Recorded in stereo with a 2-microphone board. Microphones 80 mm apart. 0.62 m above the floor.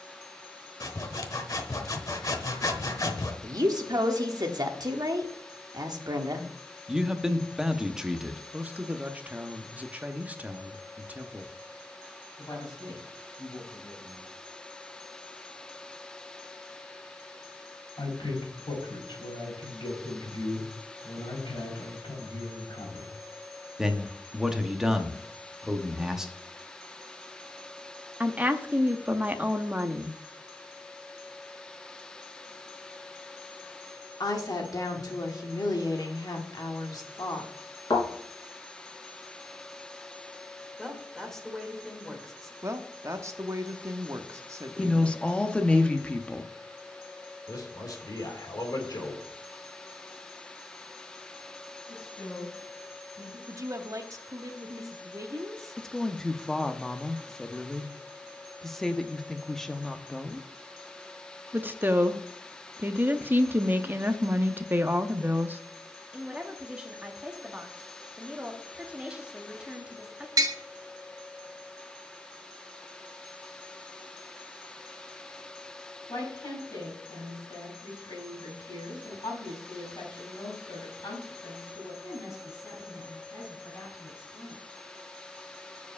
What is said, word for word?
Do you suppose he sits up too late? Asked Brenda. You have been badly treated. Most of the Dutch town is a Chinese town and temple. If I mistake, you will forgive me. I paint portraits when I can get them to you. When I can, I come here and copy. Then what have you done? Odin asked. I'm asking you for my own money. I sat down to a humiliating half-hour's thought. Well, that's the way the thing works. Well, that's the way the thing works, said he. He knows all the Navy people. This must be a hell of a joke. This joke. Would you have liked to live with Missus Wiggins? It's going too far, Mama, said Lily. To say that you think we shall not go? But still, they didn't seem to make enough money to pay all the bills. In whatever position I placed the box, the needle pertinaciously returned to the spike. Quite tempting, Anne said, restraining her tears and obviously attaching no sort of consequence to what. There must be something that my cousin forgot to explain.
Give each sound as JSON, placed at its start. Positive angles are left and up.
{"t": 0.8, "sound": "sawing", "side_deg": 50, "distance_m": 1.1}
{"t": 3.4, "sound": "a woman speaking", "side_deg": -55, "distance_m": 1.1}
{"t": 6.9, "sound": "a man speaking", "side_deg": -10, "distance_m": 0.7}
{"t": 8.5, "sound": "a man speaking", "side_deg": -20, "distance_m": 0.7}
{"t": 12.4, "sound": "a man speaking", "side_deg": 50, "distance_m": 4.0}
{"t": 18.0, "sound": "a man speaking", "side_deg": 75, "distance_m": 4.0}
{"t": 23.8, "sound": "a man speaking", "side_deg": -5, "distance_m": 0.9}
{"t": 28.2, "sound": "a woman speaking", "side_deg": -20, "distance_m": 0.6}
{"t": 34.2, "sound": "a woman speaking", "side_deg": 55, "distance_m": 1.6}
{"t": 37.9, "sound": "a thud", "side_deg": 75, "distance_m": 4.0}
{"t": 40.8, "sound": "a woman speaking", "side_deg": 5, "distance_m": 1.9}
{"t": 42.6, "sound": "a woman speaking", "side_deg": -40, "distance_m": 0.8}
{"t": 44.8, "sound": "a woman speaking", "side_deg": 15, "distance_m": 0.6}
{"t": 47.5, "sound": "a man speaking", "side_deg": 50, "distance_m": 2.5}
{"t": 51.9, "sound": "a woman speaking", "side_deg": 60, "distance_m": 4.5}
{"t": 53.5, "sound": "a woman speaking", "side_deg": -45, "distance_m": 0.8}
{"t": 55.8, "sound": "a woman speaking", "side_deg": 5, "distance_m": 0.6}
{"t": 61.5, "sound": "a woman speaking", "side_deg": -25, "distance_m": 0.6}
{"t": 66.1, "sound": "a woman speaking", "side_deg": -15, "distance_m": 1.2}
{"t": 70.4, "sound": "tapping", "side_deg": -50, "distance_m": 1.2}
{"t": 76.1, "sound": "a woman speaking", "side_deg": 60, "distance_m": 4.5}
{"t": 82.0, "sound": "a woman speaking", "side_deg": 45, "distance_m": 5.0}